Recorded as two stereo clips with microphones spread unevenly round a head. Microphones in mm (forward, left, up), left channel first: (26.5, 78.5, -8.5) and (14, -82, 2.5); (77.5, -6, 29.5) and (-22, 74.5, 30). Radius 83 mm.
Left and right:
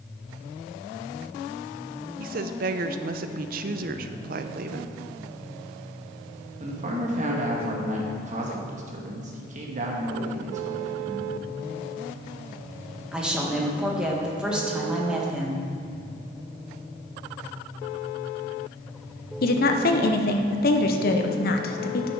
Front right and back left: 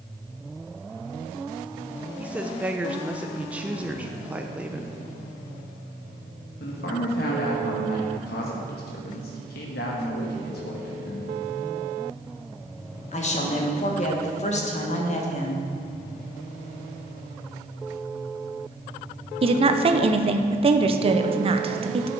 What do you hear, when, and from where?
2.2 s a woman speaking: 140° right, 0.5 m
6.6 s a man speaking: 50° right, 1.2 m
13.1 s a woman speaking: 10° right, 1.6 m
19.4 s a woman speaking: 105° left, 0.7 m